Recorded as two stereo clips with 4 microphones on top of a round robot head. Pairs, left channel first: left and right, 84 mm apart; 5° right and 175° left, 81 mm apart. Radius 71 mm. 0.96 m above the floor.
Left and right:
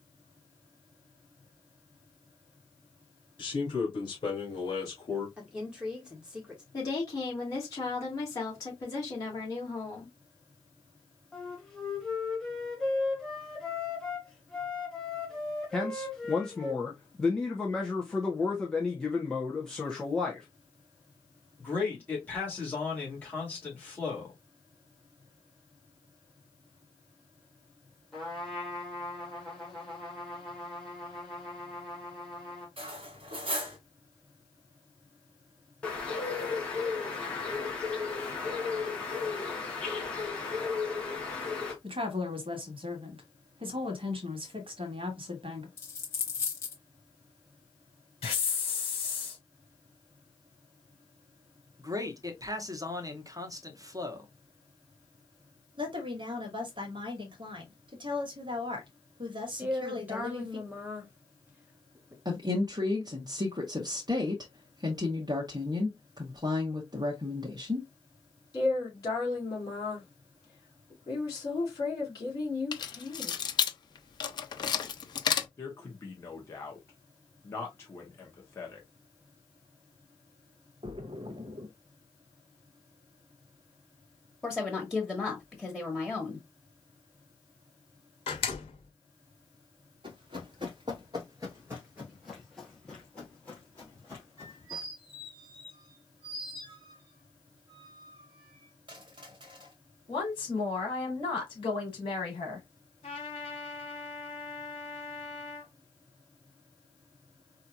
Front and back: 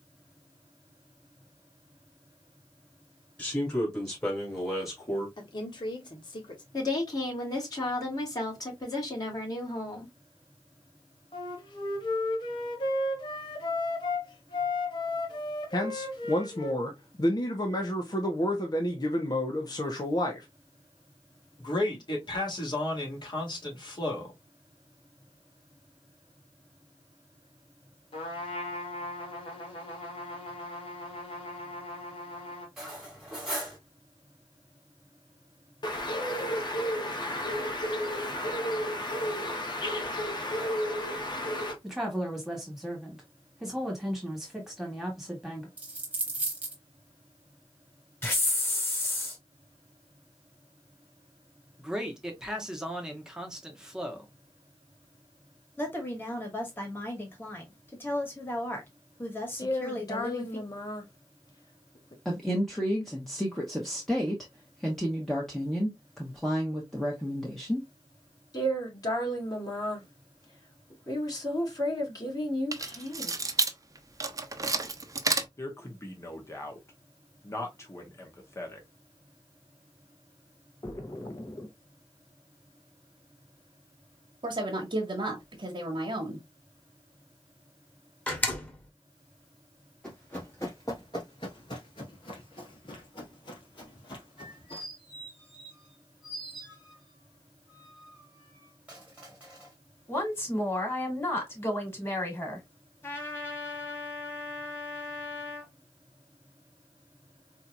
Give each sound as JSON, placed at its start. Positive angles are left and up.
{"t": 3.4, "sound": "a man speaking", "azimuth_deg": 60, "distance_m": 2.5}
{"t": 5.4, "sound": "a woman speaking", "azimuth_deg": -10, "distance_m": 1.5}
{"t": 6.7, "sound": "a woman speaking", "azimuth_deg": 35, "distance_m": 2.5}
{"t": 11.3, "sound": "a flute", "azimuth_deg": 5, "distance_m": 1.0}
{"t": 15.7, "sound": "a man speaking", "azimuth_deg": 5, "distance_m": 0.9}
{"t": 21.6, "sound": "a man speaking", "azimuth_deg": 15, "distance_m": 2.0}
{"t": 28.1, "sound": "a trumpet", "azimuth_deg": 0, "distance_m": 1.8}
{"t": 32.8, "sound": "cutlery clinking", "azimuth_deg": -100, "distance_m": 1.4}
{"t": 35.8, "sound": "a bird", "azimuth_deg": 15, "distance_m": 1.3}
{"t": 41.8, "sound": "a woman speaking", "azimuth_deg": -95, "distance_m": 1.4}
{"t": 45.8, "sound": "a dropped coin", "azimuth_deg": 115, "distance_m": 0.8}
{"t": 48.2, "sound": "a hiss", "azimuth_deg": 60, "distance_m": 1.8}
{"t": 51.8, "sound": "a man speaking", "azimuth_deg": -105, "distance_m": 1.0}
{"t": 55.8, "sound": "a woman speaking", "azimuth_deg": -70, "distance_m": 1.4}
{"t": 59.6, "sound": "a woman speaking", "azimuth_deg": -25, "distance_m": 1.0}
{"t": 62.2, "sound": "a woman speaking", "azimuth_deg": -90, "distance_m": 0.9}
{"t": 68.5, "sound": "a woman speaking", "azimuth_deg": 35, "distance_m": 2.5}
{"t": 72.7, "sound": "keys jangling", "azimuth_deg": 125, "distance_m": 0.7}
{"t": 75.6, "sound": "a man speaking", "azimuth_deg": 35, "distance_m": 1.0}
{"t": 80.8, "sound": "a splash", "azimuth_deg": -60, "distance_m": 0.6}
{"t": 84.4, "sound": "a woman speaking", "azimuth_deg": 180, "distance_m": 1.1}
{"t": 88.3, "sound": "a door slam", "azimuth_deg": 65, "distance_m": 1.5}
{"t": 90.0, "sound": "running footsteps", "azimuth_deg": -90, "distance_m": 1.2}
{"t": 94.4, "sound": "a squeak", "azimuth_deg": -105, "distance_m": 1.1}
{"t": 100.1, "sound": "a woman speaking", "azimuth_deg": 50, "distance_m": 3.0}
{"t": 103.0, "sound": "a trumpet", "azimuth_deg": 55, "distance_m": 1.2}